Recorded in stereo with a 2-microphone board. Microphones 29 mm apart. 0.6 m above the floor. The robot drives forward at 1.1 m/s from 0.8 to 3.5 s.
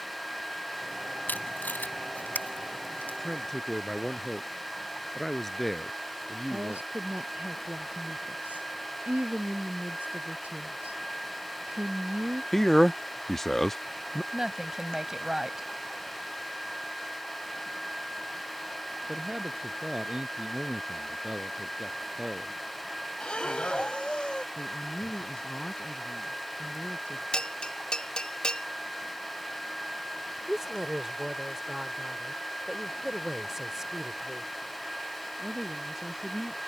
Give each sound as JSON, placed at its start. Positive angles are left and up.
{"t": 1.3, "sound": "tape being pulled", "side_deg": 80}
{"t": 3.2, "sound": "a man speaking", "side_deg": 0}
{"t": 6.5, "sound": "a woman speaking", "side_deg": -60}
{"t": 12.5, "sound": "a man speaking", "side_deg": 10}
{"t": 14.3, "sound": "a woman speaking", "side_deg": -20}
{"t": 19.1, "sound": "a man speaking", "side_deg": -30}
{"t": 23.2, "sound": "breathing", "side_deg": 30}
{"t": 24.6, "sound": "a woman speaking", "side_deg": 35}
{"t": 27.3, "sound": "a bell", "side_deg": 25}
{"t": 30.5, "sound": "a woman speaking", "side_deg": -10}
{"t": 35.4, "sound": "a woman speaking", "side_deg": -10}